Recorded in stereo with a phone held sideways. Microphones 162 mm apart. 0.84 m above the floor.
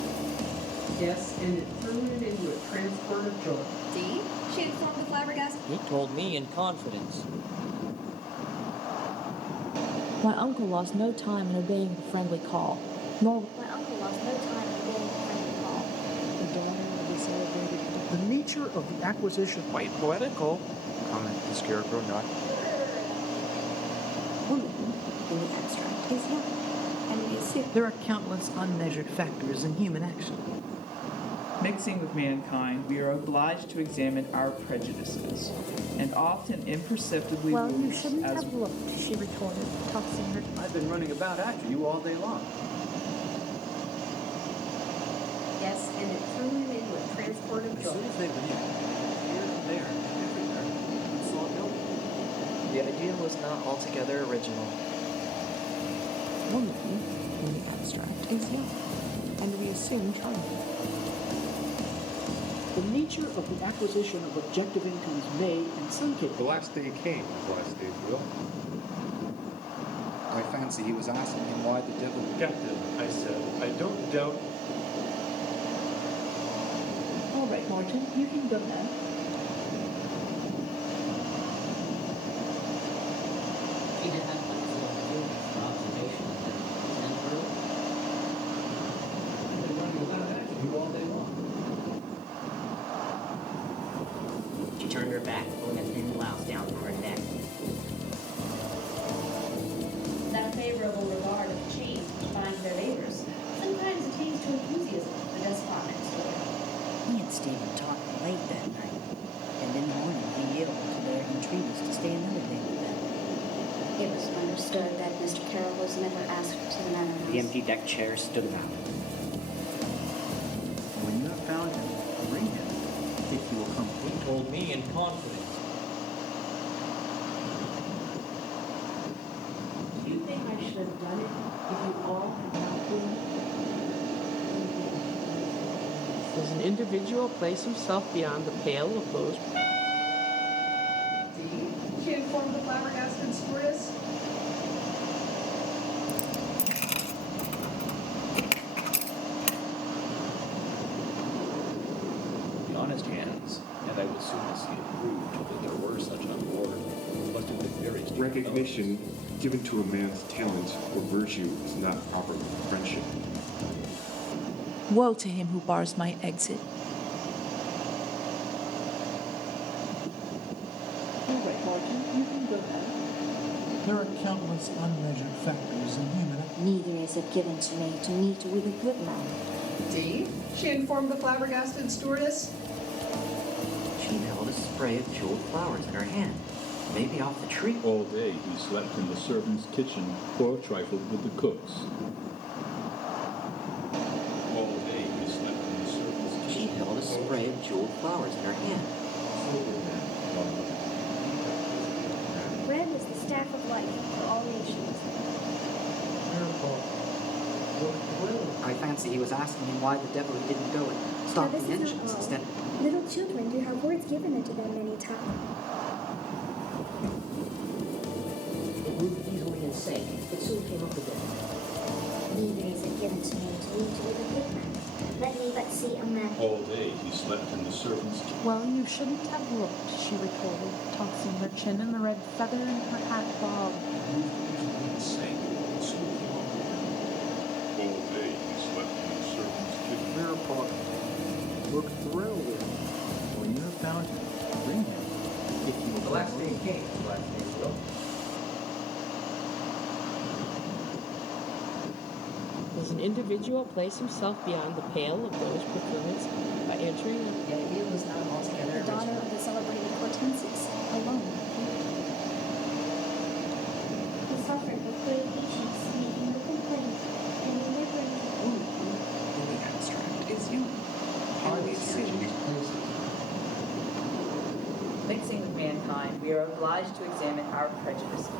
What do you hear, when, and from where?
1.0 s a woman speaking: 5° left (ahead or behind), 5.5 m
3.9 s a woman speaking: 55° right (ahead or behind), 2.5 m
5.7 s a man speaking: 35° right (ahead or behind), 0.7 m
10.2 s a woman speaking: 30° right (ahead or behind), 0.7 m
13.6 s a woman speaking: 5° right (ahead or behind), 2.0 m
16.4 s a woman speaking: 60° right (ahead or behind), 1.0 m
18.1 s a man speaking: 20° left (ahead or behind), 0.6 m
19.7 s a man speaking: 5° left (ahead or behind), 0.5 m
22.3 s a woman speaking: 55° right (ahead or behind), 4 m
24.4 s a woman speaking: 35° right (ahead or behind), 1.8 m
27.7 s a man speaking: 10° right (ahead or behind), 1.0 m
31.6 s a woman speaking: 55° left (ahead or behind), 1.5 m
37.5 s a woman speaking: 15° right (ahead or behind), 0.9 m
40.6 s a man speaking: 20° right (ahead or behind), 1.7 m
45.6 s a woman speaking: 15° right (ahead or behind), 4.5 m
47.8 s a man speaking: 15° left (ahead or behind), 1.8 m
52.7 s a man speaking: 10° left (ahead or behind), 1.2 m
56.5 s a woman speaking: 35° right (ahead or behind), 0.6 m
62.8 s a man speaking: 35° left (ahead or behind), 0.9 m
66.4 s a man speaking: 65° right (ahead or behind), 1.2 m
70.3 s a man speaking: 70° right (ahead or behind), 1.6 m
72.4 s a man speaking: 10° right (ahead or behind), 3.5 m
77.3 s a woman speaking: 55° right (ahead or behind), 1.3 m
84.0 s a man speaking: 30° left (ahead or behind), 9 m
89.5 s a man speaking: 45° left (ahead or behind), 6 m
94.8 s a man speaking: 5° right (ahead or behind), 4 m
100.3 s a woman speaking: 45° left (ahead or behind), 6 m
107.1 s a man speaking: 60° right (ahead or behind), 1.1 m
114.0 s a woman speaking: 30° right (ahead or behind), 4 m
117.3 s a man speaking: 50° left (ahead or behind), 1.3 m
121.0 s a man speaking: 20° right (ahead or behind), 1.4 m
124.0 s a man speaking: 50° right (ahead or behind), 4 m
129.9 s a woman speaking: 60° right (ahead or behind), 3.5 m
136.4 s a woman speaking: 5° right (ahead or behind), 0.8 m
139.5 s a trumpet: 45° left (ahead or behind), 2.5 m
141.3 s a woman speaking: 15° left (ahead or behind), 4.5 m
146.1 s a dropped coin: 40° left (ahead or behind), 1.1 m
152.7 s a man speaking: 65° right (ahead or behind), 2.5 m
158.2 s a man speaking: 65° left (ahead or behind), 2.5 m
164.9 s a woman speaking: 5° left (ahead or behind), 0.6 m
171.3 s a woman speaking: 50° right (ahead or behind), 1.2 m
173.9 s a man speaking: 30° left (ahead or behind), 1.3 m
176.6 s a woman speaking: 25° right (ahead or behind), 1.3 m
179.9 s a woman speaking: 20° right (ahead or behind), 4 m
184.0 s a man speaking: 10° right (ahead or behind), 4 m
187.8 s a man speaking: 25° left (ahead or behind), 1.1 m
194.5 s a man speaking: 55° left (ahead or behind), 3 m
196.5 s a man speaking: 30° right (ahead or behind), 1.7 m
199.3 s a man speaking: centre (ahead or behind), 8.5 m
202.7 s a woman speaking: 40° left (ahead or behind), 2 m
206.3 s a man speaking: centre (ahead or behind), 3.5 m
208.6 s a man speaking: 5° left (ahead or behind), 2.5 m
211.4 s a woman speaking: 65° right (ahead or behind), 2 m
215.3 s a thud: 20° left (ahead or behind), 8.5 m
218.8 s a man speaking: 10° left (ahead or behind), 2.5 m
222.3 s a woman speaking: 25° left (ahead or behind), 9 m
226.4 s a man speaking: 35° right (ahead or behind), 4 m
228.4 s a woman speaking: 25° left (ahead or behind), 1.0 m
233.9 s a man speaking: centre (ahead or behind), 5 m
237.8 s a man speaking: 55° right (ahead or behind), 2 m
240.1 s a man speaking: 20° right (ahead or behind), 2 m
243.3 s a man speaking: 25° left (ahead or behind), 1.2 m
246.0 s a man speaking: 10° left (ahead or behind), 6.5 m
252.8 s a woman speaking: 40° left (ahead or behind), 0.7 m
257.4 s a man speaking: 5° right (ahead or behind), 4.5 m
258.7 s a woman speaking: 20° left (ahead or behind), 1.5 m
264.3 s a woman speaking: 55° right (ahead or behind), 4.5 m
268.4 s a woman speaking: 55° left (ahead or behind), 1.9 m
271.3 s a man speaking: 30° right (ahead or behind), 6.5 m
275.1 s a woman speaking: 25° right (ahead or behind), 4 m